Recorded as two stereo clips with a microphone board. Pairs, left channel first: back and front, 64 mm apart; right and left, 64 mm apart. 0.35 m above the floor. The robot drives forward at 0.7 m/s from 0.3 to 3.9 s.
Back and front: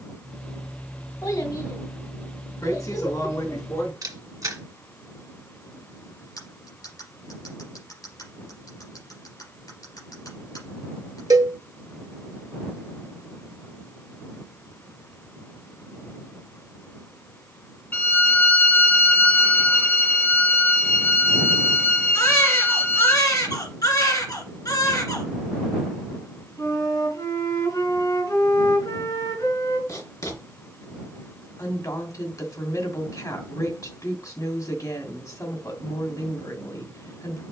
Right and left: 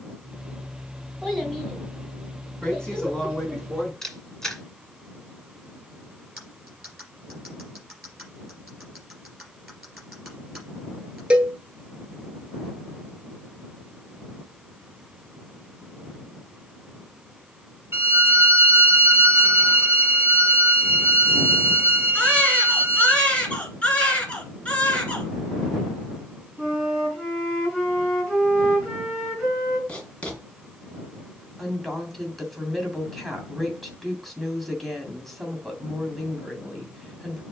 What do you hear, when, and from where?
1.2 s a child speaking: straight behind, 2 m
2.6 s a woman speaking: 165° right, 3 m; by 3.9 s 170° right, 4 m
4.0 s a camera shutter: 10° right, 1.7 m
6.4 s cutlery clinking: straight behind, 3.5 m
11.3 s a cowbell: 20° left, 0.8 m
17.9 s a violin: 130° left, 0.5 m
22.1 s a baby crying: 160° right, 1.8 m
26.6 s a flute: straight behind, 4 m
29.9 s writing: 160° right, 2.5 m
31.6 s a woman speaking: 175° right, 2 m